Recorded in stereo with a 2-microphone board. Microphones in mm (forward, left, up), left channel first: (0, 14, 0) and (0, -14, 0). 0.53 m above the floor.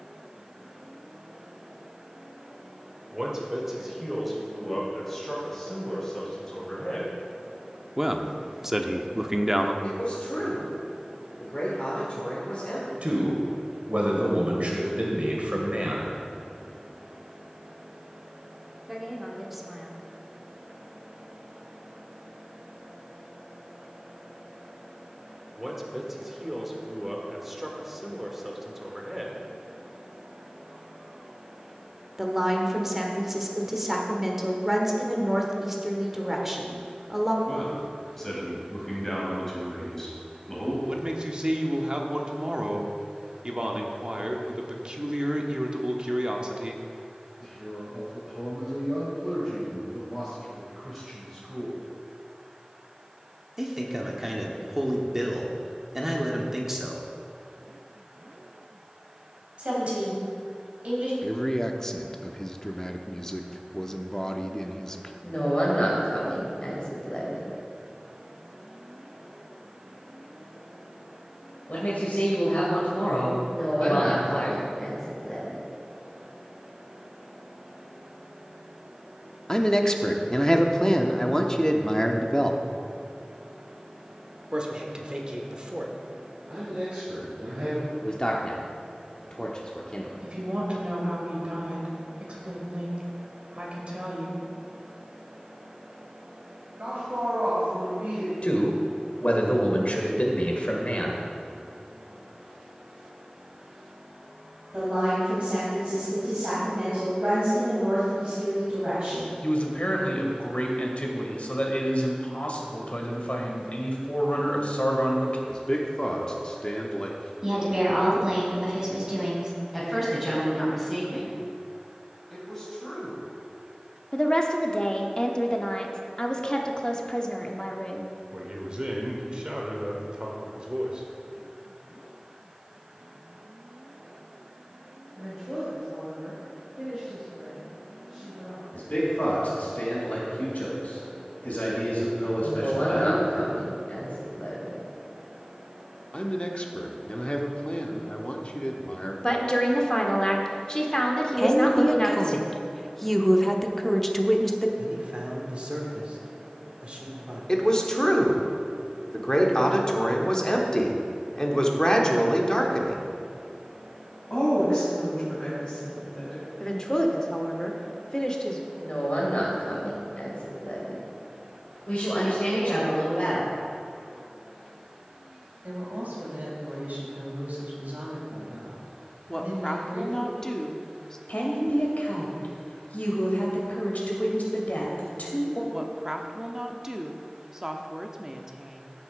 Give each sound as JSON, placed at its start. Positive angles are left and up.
{"t": 3.1, "sound": "a man speaking", "side_deg": -25, "distance_m": 1.8}
{"t": 8.0, "sound": "a man speaking", "side_deg": -15, "distance_m": 0.7}
{"t": 9.8, "sound": "a man speaking", "side_deg": 35, "distance_m": 1.9}
{"t": 13.0, "sound": "a man speaking", "side_deg": -50, "distance_m": 1.9}
{"t": 18.9, "sound": "a woman speaking", "side_deg": -10, "distance_m": 1.3}
{"t": 25.6, "sound": "a man speaking", "side_deg": -10, "distance_m": 1.5}
{"t": 32.2, "sound": "a woman speaking", "side_deg": -10, "distance_m": 1.5}
{"t": 37.5, "sound": "a man speaking", "side_deg": 15, "distance_m": 3.5}
{"t": 40.9, "sound": "a man speaking", "side_deg": -35, "distance_m": 1.1}
{"t": 47.4, "sound": "a man speaking", "side_deg": 10, "distance_m": 2.5}
{"t": 53.6, "sound": "a man speaking", "side_deg": -15, "distance_m": 1.1}
{"t": 59.6, "sound": "a woman speaking", "side_deg": -50, "distance_m": 3.5}
{"t": 61.2, "sound": "a man speaking", "side_deg": 20, "distance_m": 0.7}
{"t": 65.2, "sound": "a woman speaking", "side_deg": 35, "distance_m": 3.0}
{"t": 71.7, "sound": "a man speaking", "side_deg": 70, "distance_m": 2.0}
{"t": 73.5, "sound": "a woman speaking", "side_deg": 5, "distance_m": 1.9}
{"t": 79.5, "sound": "a man speaking", "side_deg": 20, "distance_m": 0.8}
{"t": 84.5, "sound": "a man speaking", "side_deg": -35, "distance_m": 1.2}
{"t": 86.5, "sound": "a man speaking", "side_deg": -45, "distance_m": 3.0}
{"t": 88.0, "sound": "a man speaking", "side_deg": 30, "distance_m": 0.8}
{"t": 90.2, "sound": "a woman speaking", "side_deg": -40, "distance_m": 2.5}
{"t": 96.8, "sound": "a woman speaking", "side_deg": -70, "distance_m": 3.0}
{"t": 98.4, "sound": "a man speaking", "side_deg": 50, "distance_m": 1.9}
{"t": 104.7, "sound": "a woman speaking", "side_deg": -45, "distance_m": 3.5}
{"t": 109.4, "sound": "a man speaking", "side_deg": 50, "distance_m": 1.9}
{"t": 115.5, "sound": "a man speaking", "side_deg": 30, "distance_m": 0.9}
{"t": 117.4, "sound": "a woman speaking", "side_deg": -25, "distance_m": 3.5}
{"t": 119.7, "sound": "a woman speaking", "side_deg": -5, "distance_m": 3.5}
{"t": 122.3, "sound": "a man speaking", "side_deg": 10, "distance_m": 3.0}
{"t": 124.1, "sound": "a woman speaking", "side_deg": 30, "distance_m": 0.9}
{"t": 128.3, "sound": "a man speaking", "side_deg": -35, "distance_m": 1.7}
{"t": 135.2, "sound": "a woman speaking", "side_deg": -30, "distance_m": 3.0}
{"t": 138.7, "sound": "a man speaking", "side_deg": 65, "distance_m": 3.0}
{"t": 142.4, "sound": "a woman speaking", "side_deg": 60, "distance_m": 2.5}
{"t": 146.1, "sound": "a man speaking", "side_deg": 40, "distance_m": 1.0}
{"t": 149.2, "sound": "a woman speaking", "side_deg": 30, "distance_m": 1.4}
{"t": 151.4, "sound": "a woman speaking", "side_deg": 10, "distance_m": 0.9}
{"t": 154.8, "sound": "a man speaking", "side_deg": -45, "distance_m": 1.7}
{"t": 157.5, "sound": "a man speaking", "side_deg": 25, "distance_m": 1.3}
{"t": 164.3, "sound": "a woman speaking", "side_deg": 35, "distance_m": 3.0}
{"t": 166.6, "sound": "a woman speaking", "side_deg": 25, "distance_m": 1.1}
{"t": 168.8, "sound": "a woman speaking", "side_deg": 55, "distance_m": 3.0}
{"t": 171.9, "sound": "a woman speaking", "side_deg": 55, "distance_m": 2.5}
{"t": 175.6, "sound": "a woman speaking", "side_deg": -70, "distance_m": 3.0}
{"t": 179.3, "sound": "a woman speaking", "side_deg": 20, "distance_m": 1.0}
{"t": 181.3, "sound": "a woman speaking", "side_deg": 65, "distance_m": 2.5}
{"t": 185.7, "sound": "a woman speaking", "side_deg": -20, "distance_m": 0.8}